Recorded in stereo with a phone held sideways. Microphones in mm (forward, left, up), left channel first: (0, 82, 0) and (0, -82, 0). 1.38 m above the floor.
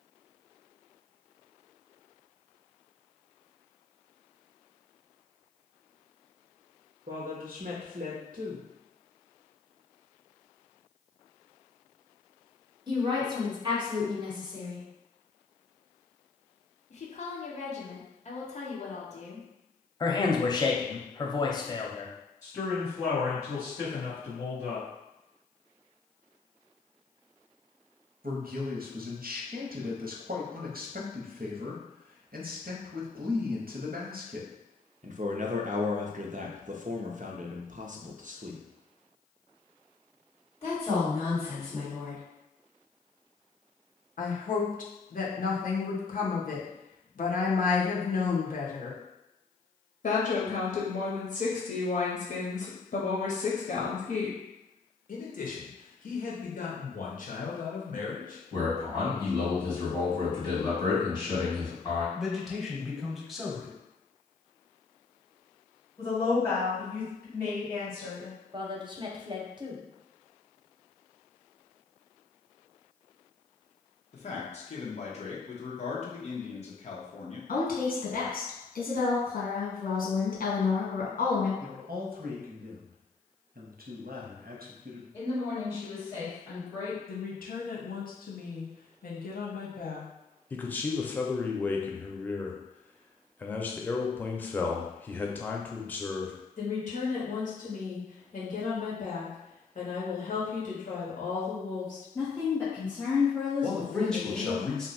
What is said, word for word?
Father De Smet fled too. He writes when it's absolutely necessary. If you call in your regiment, I will tell you what I'll do. Her hands were shaking. Her voice failed her. Stir in flour until stiff enough to mold up. Vergilius was enchanted at this quite unexpected favor, and stepped with glee into the basket. And for another hour after that, the former found it impossible to sleep. That's all nonsense, my lord. I hoped that nothing would come of it, but I might have known better. Sancho counted more than sixty wineskins of over six gallons each. In addition, he had begotten one child out of marriage. Whereupon he leveled his revolver at the dead leopard and shutting his eye. Vegetation becomes accelerated. With a low bow, the youth maid answered. Father De Smet fled too. The facts given by Drake with regard to the Indians of California. Own taste the best. Isabel, Clara, Rosalind, Eleanor were all met. They were all three condemned, and the two latter executed. In the morning she was safe and great. Then return at once to me and get on my back. He could see the feathery wake in her rear, and as the aeroplane fell, he had time to observe. Then return at once to me and get on my back, and I will help you to drive all the wolves. Nothing but concern for Elizabeth. All the French will shall reach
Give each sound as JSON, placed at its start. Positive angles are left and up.
{"t": 7.1, "sound": "a woman speaking", "side_deg": -60, "distance_m": 0.6}
{"t": 12.9, "sound": "a woman speaking", "side_deg": -30, "distance_m": 0.9}
{"t": 16.9, "sound": "a woman speaking", "side_deg": 50, "distance_m": 0.8}
{"t": 20.0, "sound": "a man speaking", "side_deg": 25, "distance_m": 0.6}
{"t": 22.4, "sound": "a man speaking", "side_deg": 20, "distance_m": 1.0}
{"t": 28.2, "sound": "a man speaking", "side_deg": -75, "distance_m": 0.6}
{"t": 35.0, "sound": "a man speaking", "side_deg": -55, "distance_m": 0.5}
{"t": 40.6, "sound": "a woman speaking", "side_deg": 45, "distance_m": 1.6}
{"t": 44.2, "sound": "a woman speaking", "side_deg": 65, "distance_m": 0.8}
{"t": 50.0, "sound": "a woman speaking", "side_deg": 60, "distance_m": 0.6}
{"t": 55.1, "sound": "a man speaking", "side_deg": 65, "distance_m": 0.9}
{"t": 58.5, "sound": "a man speaking", "side_deg": 30, "distance_m": 1.8}
{"t": 62.1, "sound": "a man speaking", "side_deg": 0, "distance_m": 0.8}
{"t": 66.0, "sound": "a woman speaking", "side_deg": 20, "distance_m": 1.8}
{"t": 68.5, "sound": "a woman speaking", "side_deg": -30, "distance_m": 0.6}
{"t": 74.1, "sound": "a man speaking", "side_deg": 45, "distance_m": 0.8}
{"t": 77.5, "sound": "a woman speaking", "side_deg": 70, "distance_m": 1.0}
{"t": 81.6, "sound": "a man speaking", "side_deg": -75, "distance_m": 0.7}
{"t": 85.1, "sound": "a woman speaking", "side_deg": 20, "distance_m": 1.7}
{"t": 87.1, "sound": "a woman speaking", "side_deg": 70, "distance_m": 0.7}
{"t": 90.5, "sound": "a man speaking", "side_deg": 10, "distance_m": 0.5}
{"t": 96.6, "sound": "a woman speaking", "side_deg": 55, "distance_m": 1.2}
{"t": 102.2, "sound": "a woman speaking", "side_deg": 10, "distance_m": 0.8}
{"t": 103.6, "sound": "a man speaking", "side_deg": 5, "distance_m": 1.1}